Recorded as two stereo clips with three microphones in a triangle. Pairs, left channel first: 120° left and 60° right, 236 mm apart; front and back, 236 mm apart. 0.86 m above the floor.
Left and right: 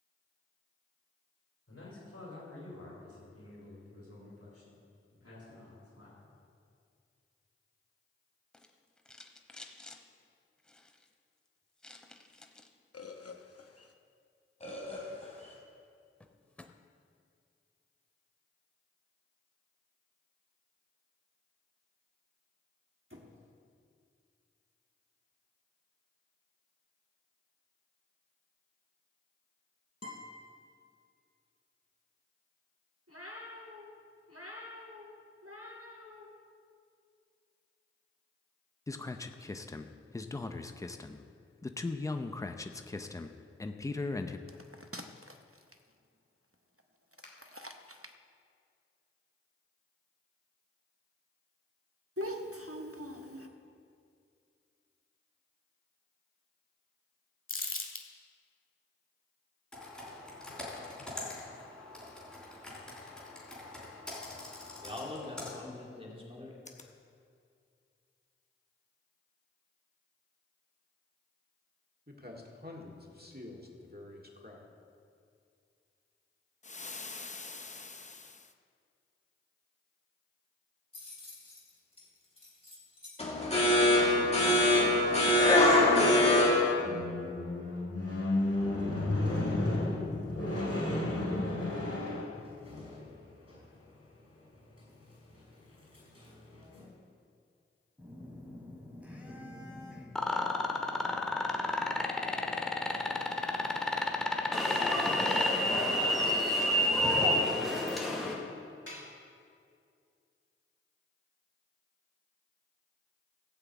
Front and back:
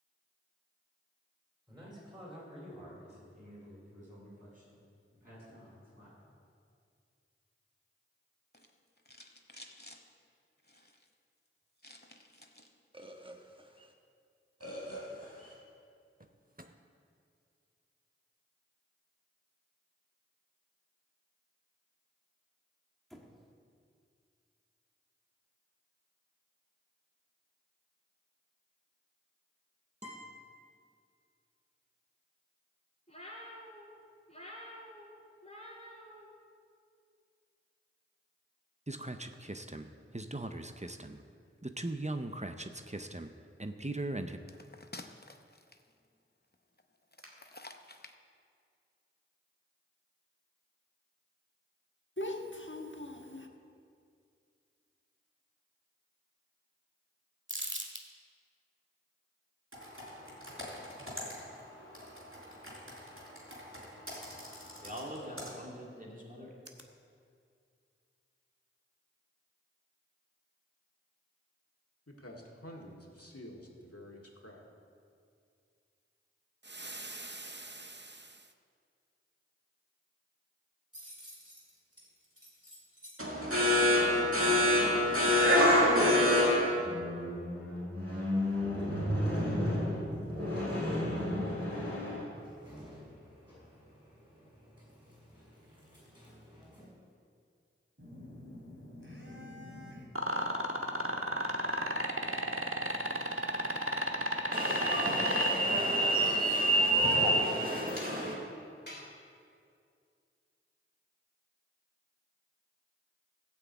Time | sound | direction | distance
1.7 | a man speaking | 105° left | 4.5 m
8.5 | a rattle | 35° left | 1.0 m
12.9 | a bird | 115° left | 0.9 m
14.6 | a bird | straight behind | 4.5 m
16.2 | a drawer | 160° right | 0.7 m
23.1 | a squeak | 90° right | 1.3 m
30.0 | a guitar | 120° left | 3.5 m
33.1 | a cat meowing | 65° right | 2.5 m
38.9 | a man speaking | straight behind | 0.5 m
44.5 | a bell | 45° right | 0.7 m
47.2 | a finger snap | 160° left | 2 m
52.2 | a child speaking | 40° right | 1.2 m
57.5 | crumpling | 145° left | 1.4 m
59.7 | typing on a keyboard | 155° right | 3.5 m
64.8 | a man speaking | 125° right | 2.5 m
66.7 | a finger snap | straight behind | 1.0 m
72.1 | a man speaking | 10° right | 1.8 m
76.6 | frying | 165° left | 0.5 m
80.9 | keys jangling | 175° right | 3.5 m
83.2 | an alarm | straight behind | 2 m
86.8 | a squeak | 135° left | 5.5 m
92.3 | a cupboard door | 110° left | 6 m
98.0 | a phone buzzing | 145° right | 2.5 m
100.2 | a rattle | 155° right | 1.1 m
104.5 | an alarm | 150° right | 2 m
108.9 | dishes clattering | 45° right | 3 m